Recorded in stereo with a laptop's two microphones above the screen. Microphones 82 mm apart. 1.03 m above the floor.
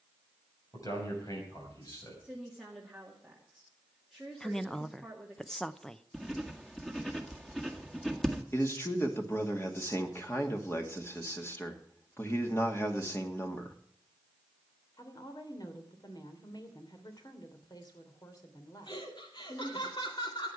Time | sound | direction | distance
0.7 | a man speaking | 45° left (ahead or behind) | 5.5 m
2.2 | a woman speaking | 5° right (ahead or behind) | 2.0 m
4.4 | a woman speaking | 5° left (ahead or behind) | 0.6 m
6.1 | writing | 5° left (ahead or behind) | 1.9 m
8.5 | a man speaking | 30° left (ahead or behind) | 2.5 m
15.0 | a woman speaking | 55° left (ahead or behind) | 3 m
18.9 | laughter | 70° left (ahead or behind) | 2 m